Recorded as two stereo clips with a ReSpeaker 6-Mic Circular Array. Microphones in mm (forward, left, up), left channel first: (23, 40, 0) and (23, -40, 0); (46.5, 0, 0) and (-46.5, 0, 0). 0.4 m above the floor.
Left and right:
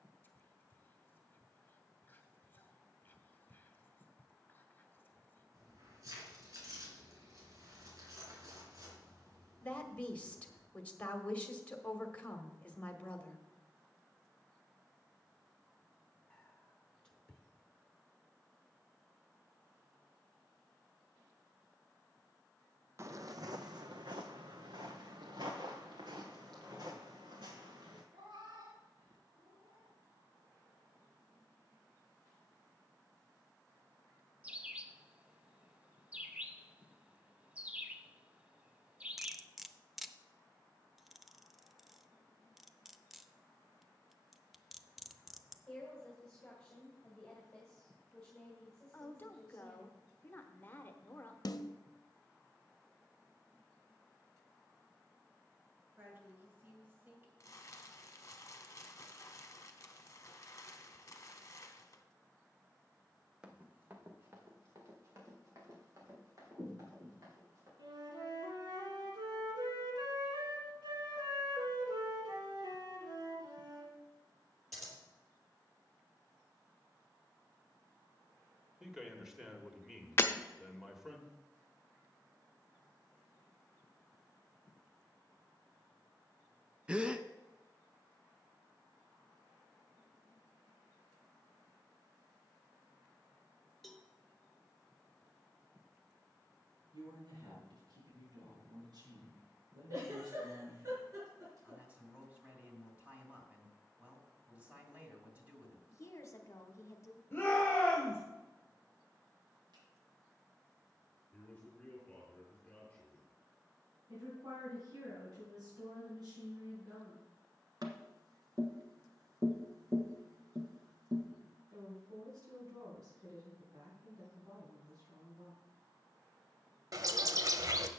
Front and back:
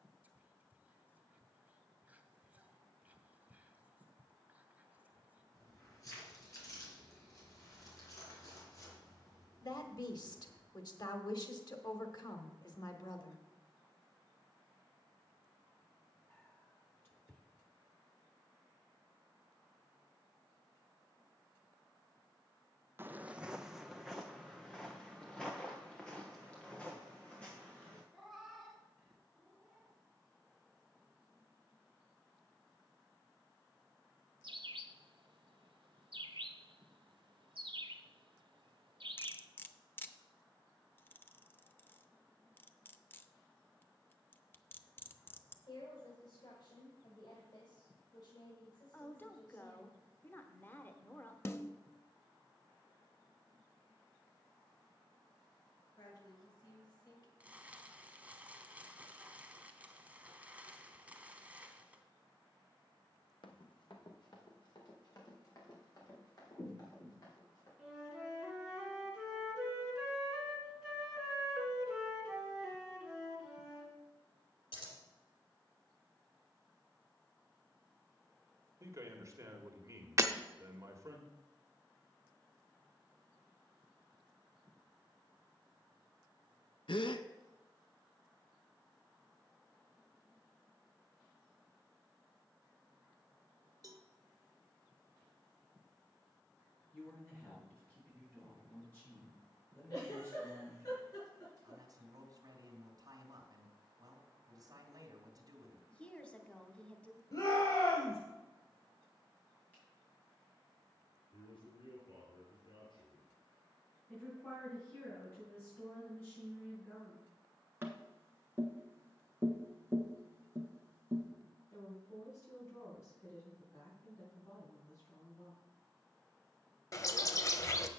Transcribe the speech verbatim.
That beast which thou wishest to overcome is my brother. Here was the destruction of the edifice, which made the existence Oh, don't of go. You're not mad at Nora. Gradually confused, thinking. I think I understand what he means. Then, my friend. You are in the habit of keeping your dog on a chain. Let him first learn. I'll get some ropes ready and we'll tie him up and, well, we'll decide later what to do with him. Years ago, he had to... Land! He was the real father of his godchildren. It required a hero to restore the machinery of God. There were four steel drawers fitted at the back and at the bottom of the strong lock.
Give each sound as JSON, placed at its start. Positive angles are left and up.
{"t": 0.2, "sound": "whispering", "azimuth_deg": 125, "distance_m": 0.9}
{"t": 5.5, "sound": "keys jangling", "azimuth_deg": -50, "distance_m": 3.5}
{"t": 9.6, "sound": "a woman speaking", "azimuth_deg": 25, "distance_m": 1.4}
{"t": 16.3, "sound": "whispering", "azimuth_deg": 30, "distance_m": 0.9}
{"t": 23.0, "sound": "footsteps", "azimuth_deg": -125, "distance_m": 0.6}
{"t": 28.1, "sound": "a cat meowing", "azimuth_deg": -90, "distance_m": 2.5}
{"t": 34.4, "sound": "a bird", "azimuth_deg": -160, "distance_m": 0.7}
{"t": 39.2, "sound": "cutlery clinking", "azimuth_deg": -5, "distance_m": 0.6}
{"t": 45.7, "sound": "a woman speaking", "azimuth_deg": 15, "distance_m": 2.0}
{"t": 48.9, "sound": "a woman speaking", "azimuth_deg": 50, "distance_m": 1.0}
{"t": 51.5, "sound": "a snare drum", "azimuth_deg": 60, "distance_m": 0.5}
{"t": 56.0, "sound": "a woman speaking", "azimuth_deg": -30, "distance_m": 2.5}
{"t": 57.4, "sound": "crumpling", "azimuth_deg": 115, "distance_m": 1.1}
{"t": 63.4, "sound": "running footsteps", "azimuth_deg": -10, "distance_m": 1.1}
{"t": 67.8, "sound": "a flute", "azimuth_deg": -100, "distance_m": 2.5}
{"t": 74.7, "sound": "scissors", "azimuth_deg": 5, "distance_m": 4.0}
{"t": 78.8, "sound": "a man speaking", "azimuth_deg": -170, "distance_m": 1.5}
{"t": 80.2, "sound": "breaking glass", "azimuth_deg": 140, "distance_m": 0.7}
{"t": 86.9, "sound": "a gasp", "azimuth_deg": -10, "distance_m": 0.6}
{"t": 93.8, "sound": "a cowbell", "azimuth_deg": 175, "distance_m": 1.0}
{"t": 96.9, "sound": "a man speaking", "azimuth_deg": -70, "distance_m": 6.0}
{"t": 99.9, "sound": "a giggle", "azimuth_deg": -45, "distance_m": 5.0}
{"t": 101.6, "sound": "a man speaking", "azimuth_deg": -150, "distance_m": 2.0}
{"t": 105.9, "sound": "a woman speaking", "azimuth_deg": 70, "distance_m": 1.2}
{"t": 107.3, "sound": "a shout", "azimuth_deg": 30, "distance_m": 2.5}
{"t": 109.7, "sound": "a finger snap", "azimuth_deg": -70, "distance_m": 4.5}
{"t": 111.3, "sound": "a man speaking", "azimuth_deg": 20, "distance_m": 4.5}
{"t": 114.1, "sound": "a woman speaking", "azimuth_deg": -65, "distance_m": 4.0}
{"t": 117.8, "sound": "tapping", "azimuth_deg": -115, "distance_m": 1.4}
{"t": 121.7, "sound": "a woman speaking", "azimuth_deg": -50, "distance_m": 4.5}
{"t": 126.9, "sound": "a bird", "azimuth_deg": -50, "distance_m": 0.7}